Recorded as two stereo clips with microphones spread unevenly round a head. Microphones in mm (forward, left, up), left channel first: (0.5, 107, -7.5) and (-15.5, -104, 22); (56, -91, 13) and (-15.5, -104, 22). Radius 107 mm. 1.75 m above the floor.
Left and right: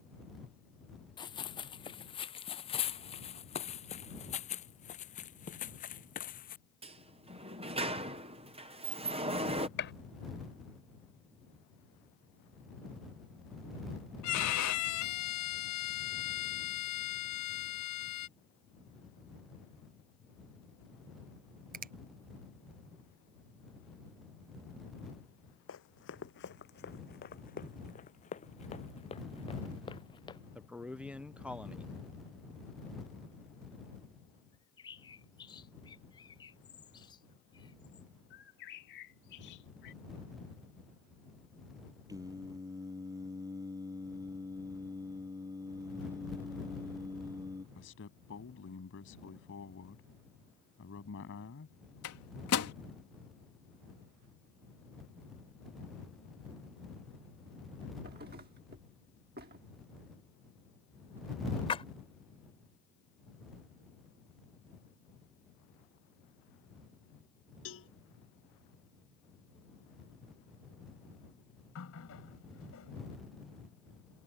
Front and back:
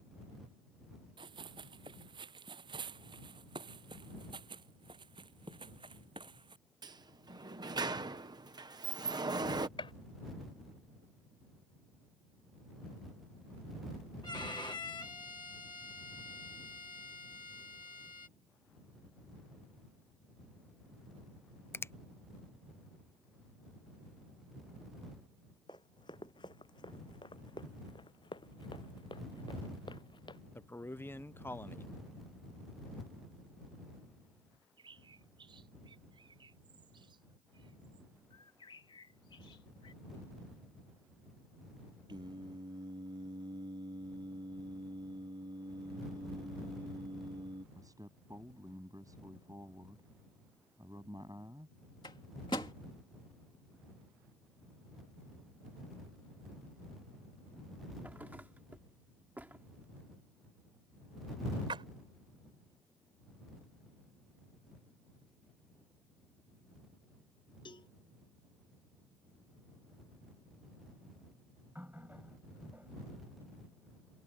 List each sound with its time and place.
1.2 s running footsteps: 155° left; by 6.6 s 135° left
6.8 s a sliding door: 155° right
9.8 s a gunshot: 45° left
14.2 s a violin: 75° left
21.7 s a finger snap: 50° right
25.7 s running footsteps: 60° left; by 30.4 s 15° left
30.6 s a man speaking: 30° right
34.5 s a bird: 160° left
38.3 s a bird: 45° left
42.1 s singing: 165° right
47.8 s a man speaking: 120° left
52.0 s a microwave: 65° left
58.0 s a thud: 115° right
61.7 s a splash: 155° left
67.7 s a cowbell: 55° left
71.8 s a running tap: 110° left